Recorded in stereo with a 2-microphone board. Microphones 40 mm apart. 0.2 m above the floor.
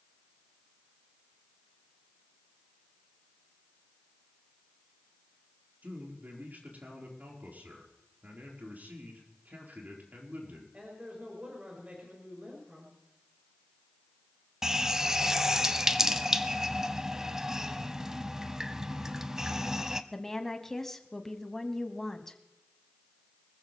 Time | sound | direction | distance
5.8 | a man speaking | 45° right (ahead or behind) | 4.5 m
10.7 | a man speaking | 30° right (ahead or behind) | 5.5 m
14.6 | a running tap | 15° right (ahead or behind) | 0.7 m
20.1 | a woman speaking | 5° left (ahead or behind) | 1.2 m